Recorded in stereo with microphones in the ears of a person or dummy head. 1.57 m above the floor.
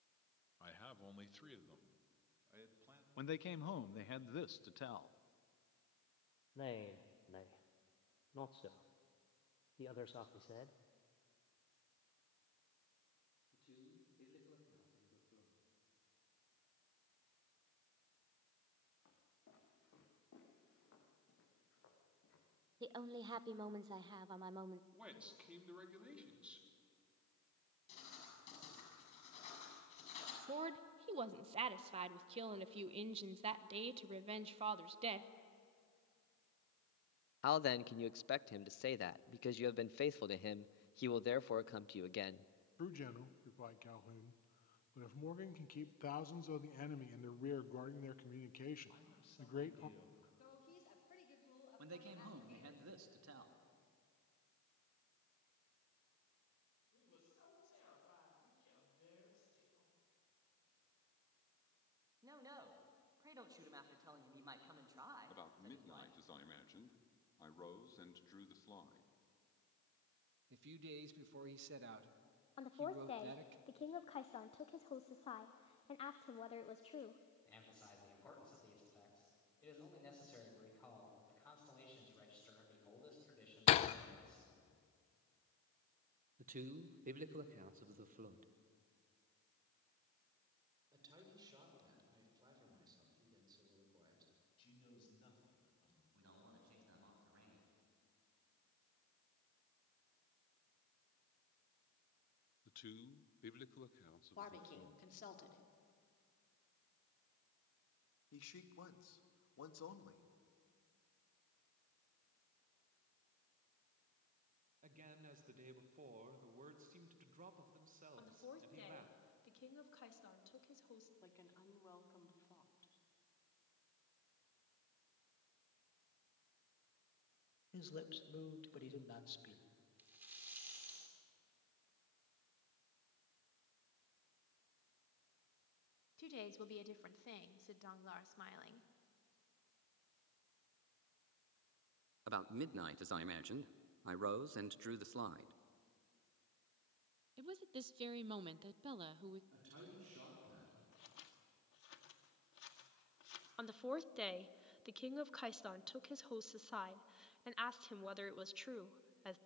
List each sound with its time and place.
0.6 s a man speaking: 15° left (ahead or behind), 1.0 m; by 3.1 s 15° right (ahead or behind), 2.5 m
3.2 s a man speaking: 60° left (ahead or behind), 0.6 m
6.5 s a man speaking: 30° left (ahead or behind), 0.6 m
13.5 s a man speaking: 60° left (ahead or behind), 3 m
19.1 s footsteps: 70° left (ahead or behind), 7 m; by 22.4 s 75° left (ahead or behind), 9 m
22.8 s a woman speaking: 30° right (ahead or behind), 0.7 m
24.9 s a man speaking: 10° right (ahead or behind), 4 m
27.9 s writing: 35° left (ahead or behind), 7.5 m
30.5 s a woman speaking: 35° right (ahead or behind), 1.1 m
37.4 s a man speaking: 55° left (ahead or behind), 0.7 m
42.8 s a man speaking: 50° left (ahead or behind), 0.9 m
48.9 s a man speaking: 30° left (ahead or behind), 5 m
50.4 s a woman speaking: 50° left (ahead or behind), 3 m
51.8 s a man speaking: 75° right (ahead or behind), 2 m
56.9 s a woman speaking: 75° left (ahead or behind), 8 m
62.2 s a man speaking: 15° right (ahead or behind), 2.5 m
65.3 s a man speaking: 20° left (ahead or behind), 2 m
70.5 s a man speaking: 65° right (ahead or behind), 1.5 m
72.6 s a woman speaking: 35° left (ahead or behind), 0.9 m
77.5 s a man speaking: 25° left (ahead or behind), 6.5 m
83.7 s a door slam: 40° left (ahead or behind), 0.7 m
86.4 s a man speaking: 45° right (ahead or behind), 1.6 m
90.9 s a man speaking: 25° right (ahead or behind), 6.5 m
94.6 s a man speaking: 30° left (ahead or behind), 9 m
96.1 s a man speaking: 80° right, 9 m
102.7 s a man speaking: 50° left (ahead or behind), 0.9 m
104.4 s a woman speaking: 45° left (ahead or behind), 3 m
108.3 s a man speaking: 80° left, 2 m
114.8 s a man speaking: 40° right (ahead or behind), 1.9 m
118.2 s a woman speaking: 70° left (ahead or behind), 3 m
121.2 s a woman speaking: 25° left (ahead or behind), 3 m
127.7 s a man speaking: 50° left (ahead or behind), 2.5 m
130.0 s a rattle: 15° right (ahead or behind), 3.5 m
136.2 s a woman speaking: 65° left (ahead or behind), 1.4 m
142.3 s a man speaking: 65° right (ahead or behind), 0.7 m
147.4 s a woman speaking: 30° right (ahead or behind), 0.5 m
149.5 s a man speaking: 75° right (ahead or behind), 5.5 m
150.9 s scissors: 65° left (ahead or behind), 2.0 m
153.6 s a woman speaking: 5° right (ahead or behind), 0.9 m